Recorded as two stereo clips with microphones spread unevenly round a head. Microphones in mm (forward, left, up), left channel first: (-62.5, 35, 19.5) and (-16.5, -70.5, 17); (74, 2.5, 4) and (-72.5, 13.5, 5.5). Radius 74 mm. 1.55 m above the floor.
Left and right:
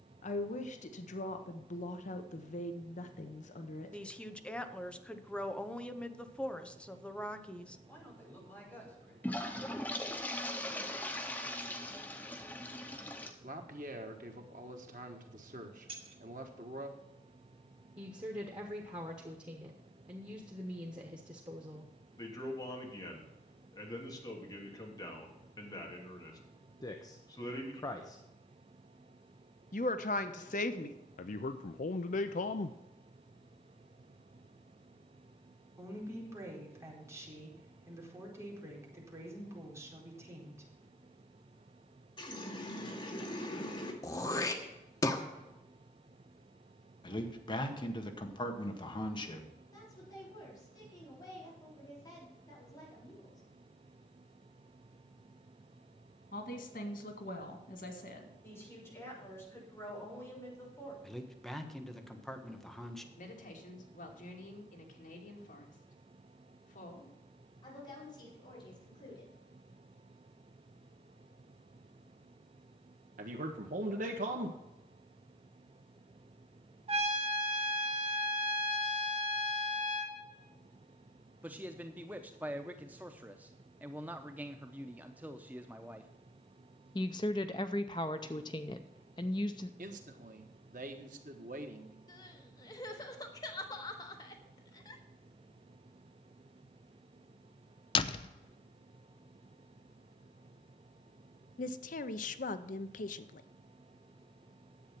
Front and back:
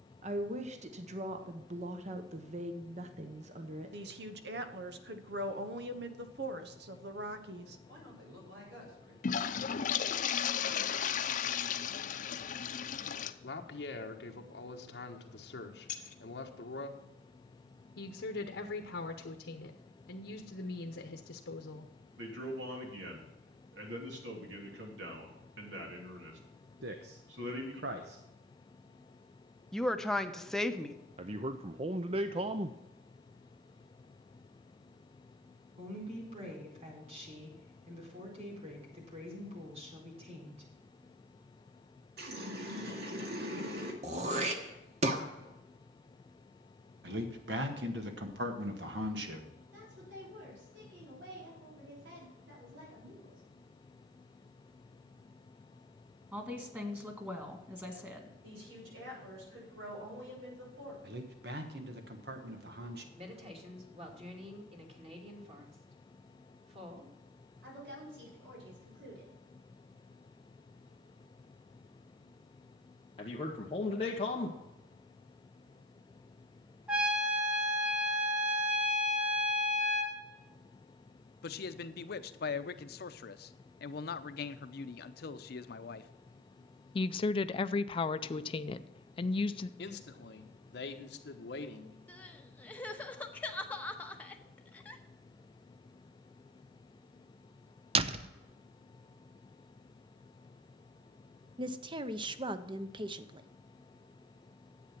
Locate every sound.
0.2 s a woman speaking: 130° left, 0.9 m
3.9 s a woman speaking: 165° right, 1.1 m
7.9 s a man speaking: 175° right, 5 m
9.2 s a toilet flushing: 35° left, 0.7 m
13.4 s a man speaking: 25° right, 1.3 m
15.9 s keys jangling: 20° right, 1.2 m
18.0 s a woman speaking: straight ahead, 1.0 m
22.2 s a man speaking: 170° left, 3 m
26.8 s a man speaking: 170° left, 1.0 m
29.7 s a woman speaking: 80° left, 0.8 m
31.2 s a man speaking: 120° left, 0.5 m
35.8 s a woman speaking: 130° right, 4.5 m
42.2 s a running tap: 160° left, 2.0 m
44.0 s throat clearing: 160° left, 1.3 m
47.0 s a man speaking: 165° left, 1.9 m
49.7 s a woman speaking: 170° left, 4.5 m
56.3 s a woman speaking: 95° left, 2.0 m
58.4 s a woman speaking: straight behind, 6.5 m
61.0 s a man speaking: 160° right, 1.5 m
63.1 s a woman speaking: 125° left, 2.5 m
67.6 s a woman speaking: 165° left, 6 m
73.2 s a man speaking: 65° right, 1.2 m
76.9 s a trumpet: 100° right, 1.9 m
81.4 s a man speaking: 15° left, 0.7 m
87.0 s a woman speaking: 50° left, 0.5 m
89.8 s a man speaking: 25° right, 1.2 m
92.1 s crying: 70° left, 0.9 m
98.0 s a door slam: 135° left, 0.6 m
101.6 s a woman speaking: 115° left, 0.7 m